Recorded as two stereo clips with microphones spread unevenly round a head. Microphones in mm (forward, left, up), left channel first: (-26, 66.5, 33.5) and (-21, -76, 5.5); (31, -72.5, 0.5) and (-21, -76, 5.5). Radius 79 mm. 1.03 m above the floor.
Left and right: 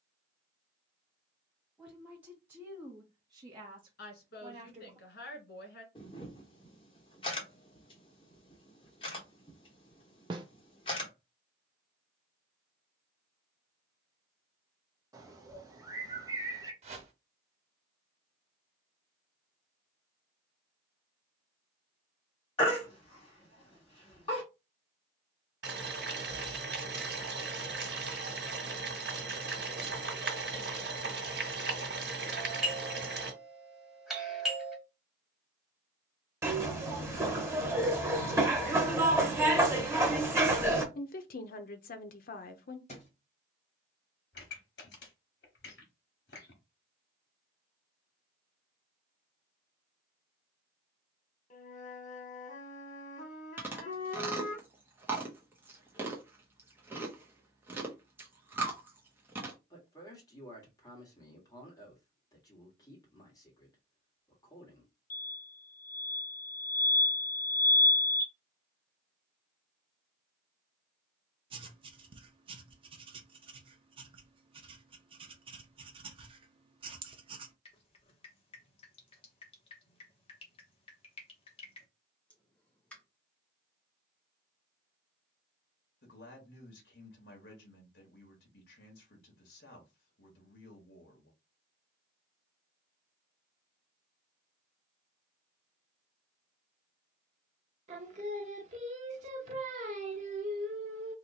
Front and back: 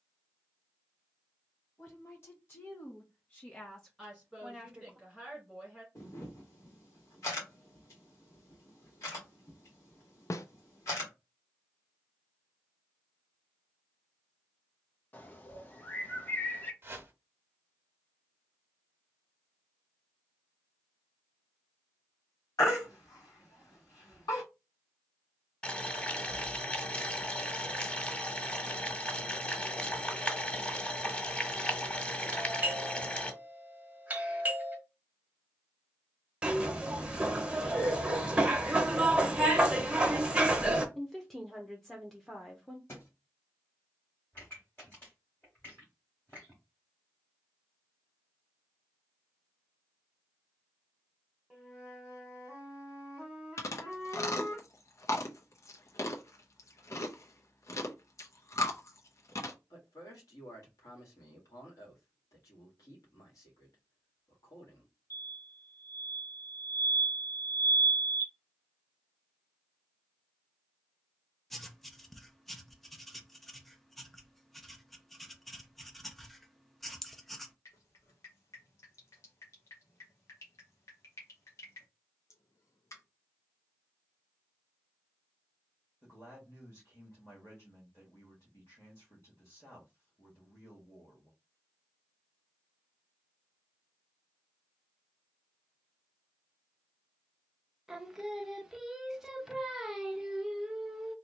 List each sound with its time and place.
1.8 s a woman speaking: 5° right, 1.6 m; by 5.0 s 105° right, 1.1 m
4.0 s a woman speaking: 85° left, 1.6 m
6.0 s a camera shutter: 45° left, 0.9 m
10.3 s a snare drum: 25° right, 0.5 m
15.1 s a bird: 35° right, 1.0 m
16.8 s a whoosh: 135° right, 1.0 m
22.6 s a baby crying: 35° left, 1.7 m
25.6 s boiling: 65° right, 1.7 m
32.3 s a doorbell: 150° right, 1.1 m
36.4 s a zipper: 160° right, 0.8 m
41.0 s a woman speaking: 85° left, 0.6 m
42.9 s a thud: 60° left, 1.3 m
44.3 s a pop: 80° left, 1.2 m
51.5 s a flute: 100° left, 1.0 m
53.6 s chewing: 15° right, 0.8 m
59.7 s a man speaking: 20° left, 1.5 m
65.1 s an explosion: 55° left, 1.3 m
71.5 s writing: 75° right, 0.7 m
77.7 s dripping: 35° left, 0.9 m
82.3 s a pop: 5° left, 0.7 m
86.0 s a man speaking: 70° left, 1.1 m
97.9 s singing: 105° right, 0.7 m